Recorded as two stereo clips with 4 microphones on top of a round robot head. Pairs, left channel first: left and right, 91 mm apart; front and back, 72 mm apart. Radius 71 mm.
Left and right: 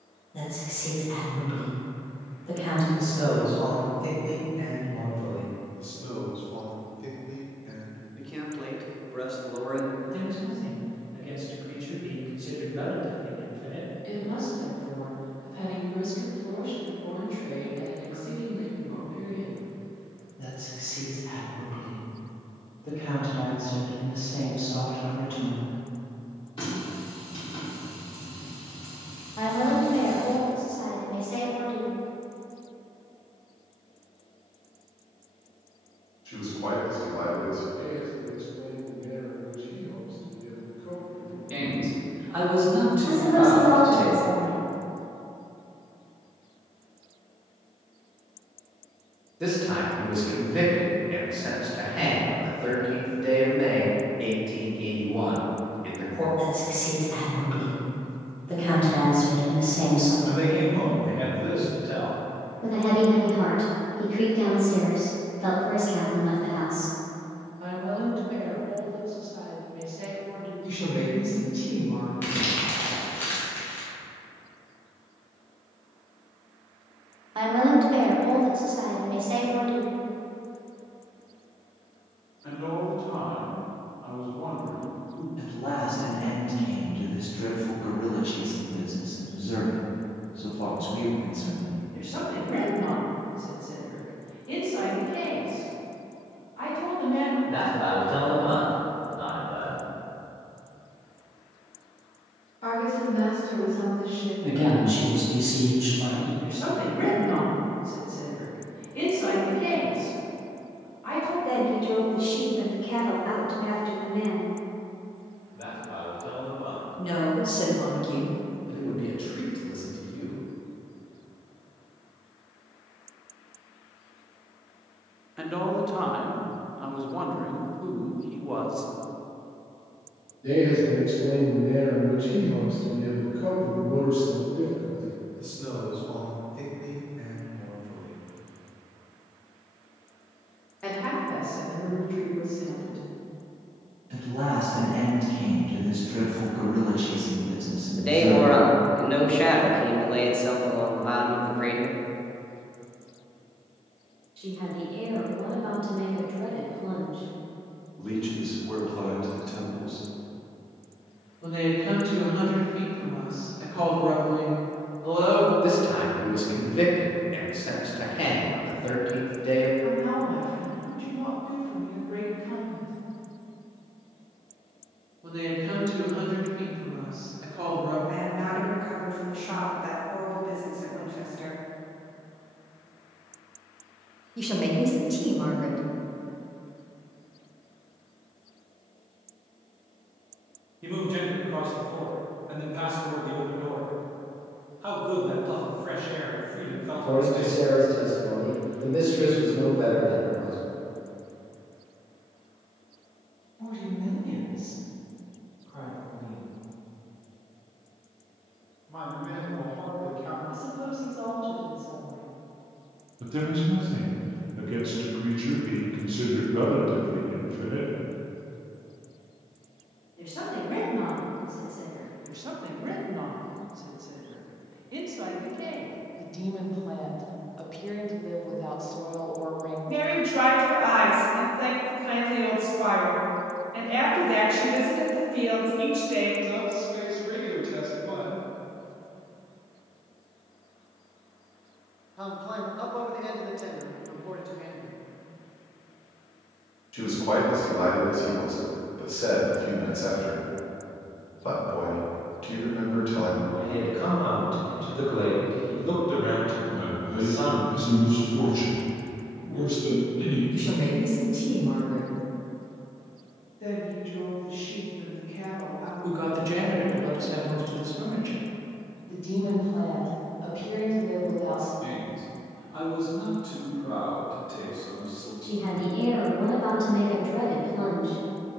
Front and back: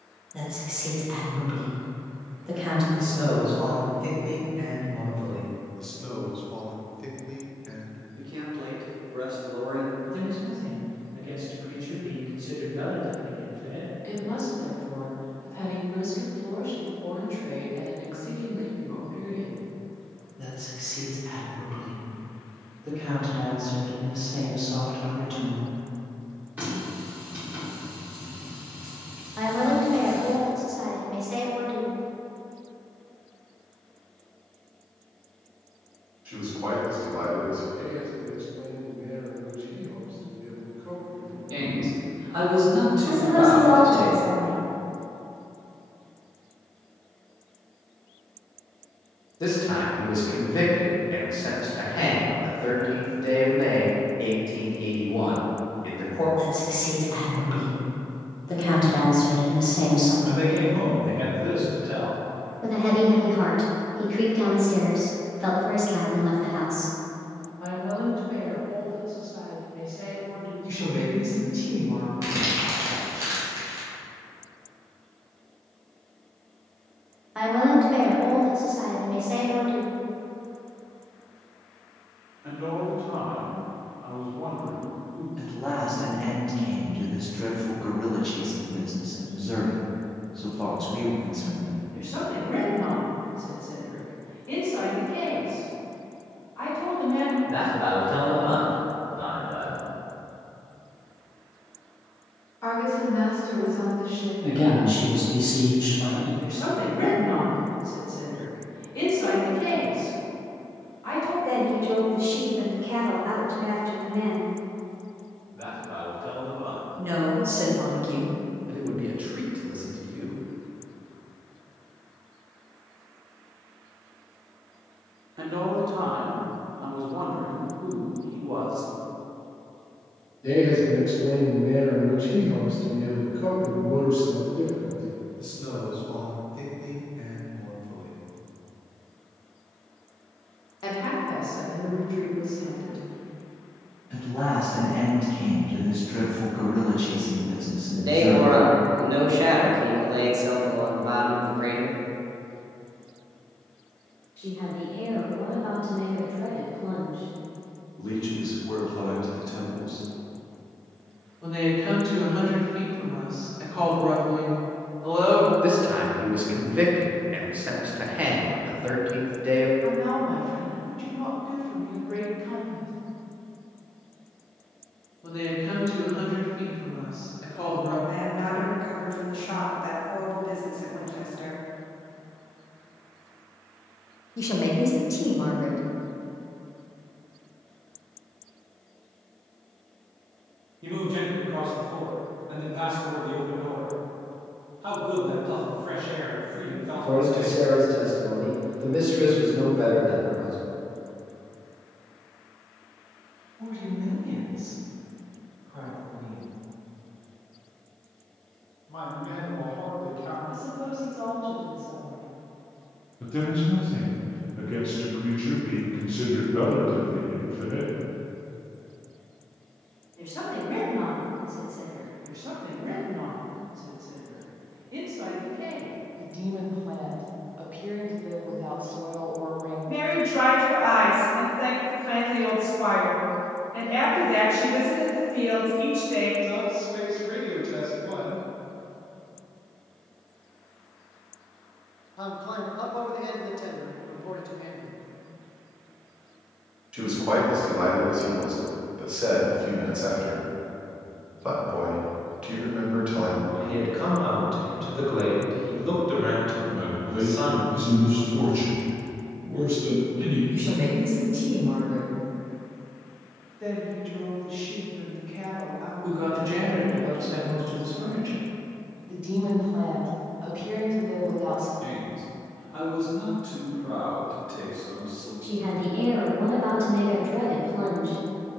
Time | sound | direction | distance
0.3 | a woman speaking | 100° left | 1.4 m
2.9 | a man speaking | 100° left | 1.5 m
5.8 | a man speaking | 85° left | 0.8 m
8.2 | a man speaking | 175° left | 0.7 m
10.0 | a man speaking | 165° right | 1.5 m
14.0 | a woman speaking | 55° left | 1.2 m
20.4 | a woman speaking | 90° left | 1.7 m
26.6 | a running tap | 115° left | 1.8 m
29.4 | a woman speaking | 90° left | 0.9 m
36.2 | a man speaking | 105° left | 1.9 m
37.7 | a man speaking | 115° left | 1.9 m
41.5 | a man speaking | 160° right | 1.5 m
43.1 | a woman speaking | 125° left | 1.5 m
49.4 | a man speaking | 5° right | 1.0 m
56.4 | a woman speaking | 15° left | 1.0 m
60.2 | a man speaking | 115° left | 1.3 m
62.6 | a woman speaking | 85° left | 0.9 m
67.6 | a woman speaking | 70° right | 0.5 m
70.6 | a woman speaking | 50° left | 1.3 m
72.2 | crumpling | 150° left | 0.6 m
77.3 | a woman speaking | 105° right | 0.7 m
82.4 | a man speaking | 125° left | 1.5 m
85.4 | a man speaking | 85° left | 0.5 m
91.9 | a woman speaking | 50° left | 1.8 m
97.5 | a man speaking | 45° left | 1.5 m
102.6 | a woman speaking | 55° left | 1.4 m
104.4 | a man speaking | 30° right | 1.2 m
106.4 | a woman speaking | 20° left | 1.4 m
111.5 | a woman speaking | 130° left | 0.6 m
115.5 | a man speaking | 45° left | 2.0 m
117.0 | a woman speaking | 120° left | 0.7 m
118.7 | a man speaking | 110° left | 0.9 m
125.4 | a man speaking | 175° right | 0.6 m
130.4 | a man speaking | 35° left | 1.6 m
135.4 | a man speaking | 10° left | 1.1 m
140.8 | a woman speaking | 10° left | 0.9 m
144.1 | a man speaking | 75° right | 0.9 m
148.0 | a man speaking | 170° left | 0.6 m
154.4 | a woman speaking | 65° right | 0.8 m
158.0 | a man speaking | 5° left | 1.0 m
161.4 | a woman speaking | 85° left | 2.0 m
165.6 | a man speaking | 110° left | 0.7 m
169.8 | a woman speaking | 85° left | 1.8 m
175.2 | a woman speaking | 40° right | 0.9 m
178.1 | a woman speaking | 5° right | 0.8 m
184.4 | a woman speaking | straight ahead | 0.5 m
190.8 | a man speaking | 155° right | 0.8 m
196.9 | a man speaking | 100° left | 2.0 m
203.6 | a woman speaking | 130° left | 1.6 m
208.9 | a man speaking | 5° left | 0.8 m
210.5 | a woman speaking | 65° right | 0.6 m
213.2 | a man speaking | 75° right | 0.5 m
220.2 | a woman speaking | 55° left | 1.7 m
222.2 | a woman speaking | 140° right | 0.5 m
226.2 | a woman speaking | 170° left | 0.6 m
229.9 | a woman speaking | 65° right | 0.9 m
236.4 | a woman speaking | 80° right | 1.0 m
242.2 | a man speaking | 5° right | 0.5 m
246.9 | a man speaking | 105° left | 1.4 m
253.5 | a man speaking | 85° left | 1.5 m
256.7 | a man speaking | 125° left | 1.7 m
260.5 | a woman speaking | 120° left | 1.8 m
263.6 | a woman speaking | 85° left | 1.6 m
266.0 | a woman speaking | 140° right | 0.8 m
269.1 | a woman speaking | 105° left | 1.6 m
271.8 | a man speaking | 75° left | 1.5 m
275.4 | a woman speaking | 125° left | 1.8 m